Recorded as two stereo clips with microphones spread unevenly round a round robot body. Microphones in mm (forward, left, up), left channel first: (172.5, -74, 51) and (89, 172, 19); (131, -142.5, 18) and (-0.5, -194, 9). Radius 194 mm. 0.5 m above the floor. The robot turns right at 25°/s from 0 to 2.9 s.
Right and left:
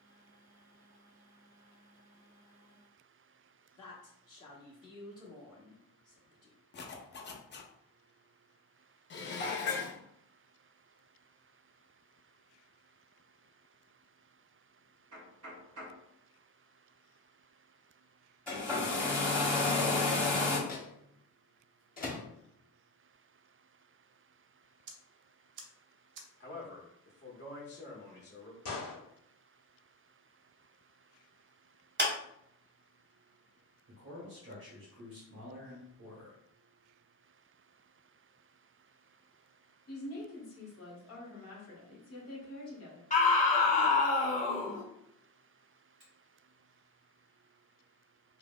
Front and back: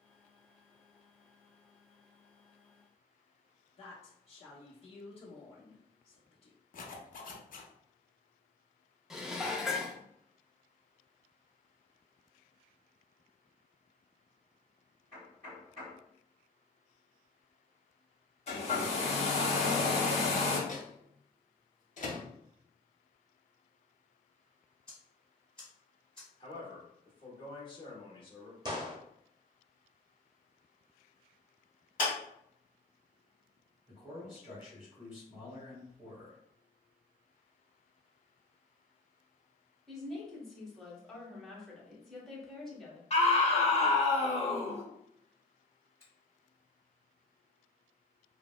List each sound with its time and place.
3.8 s a woman speaking: 5° left, 0.8 m
6.7 s a zipper: 15° right, 0.7 m
9.1 s dishes clattering: 80° right, 0.6 m
15.1 s knocking: 110° left, 1.7 m
18.5 s a hair dryer: 20° left, 1.2 m
20.7 s a microwave: 10° right, 0.8 m
24.9 s ticking: 95° left, 0.5 m
26.4 s a man speaking: 30° right, 1.0 m
28.6 s a gunshot: 100° right, 0.9 m
32.0 s a clap: 65° left, 0.9 m
33.9 s a man speaking: 130° left, 1.8 m
39.9 s a woman speaking: 70° right, 1.3 m
43.1 s a scream: 10° right, 1.2 m
46.0 s a finger snap: 120° left, 1.8 m